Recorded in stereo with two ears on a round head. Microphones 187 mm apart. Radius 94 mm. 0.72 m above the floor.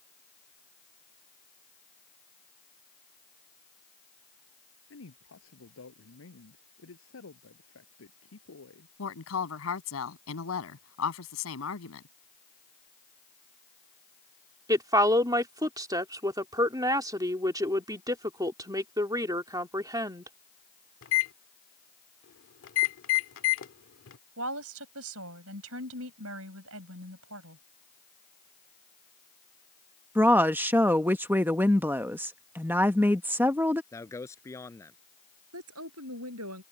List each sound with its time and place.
4.9 s a man speaking: 70° left (ahead or behind)
9.0 s a woman speaking: 75° left (ahead or behind)
14.7 s a woman speaking: 20° right (ahead or behind)
21.0 s a microwave: 70° left (ahead or behind)
24.4 s a woman speaking: 80° right
30.1 s a woman speaking: 10° right (ahead or behind)
33.9 s a man speaking: 15° left (ahead or behind)
35.5 s a woman speaking: 85° right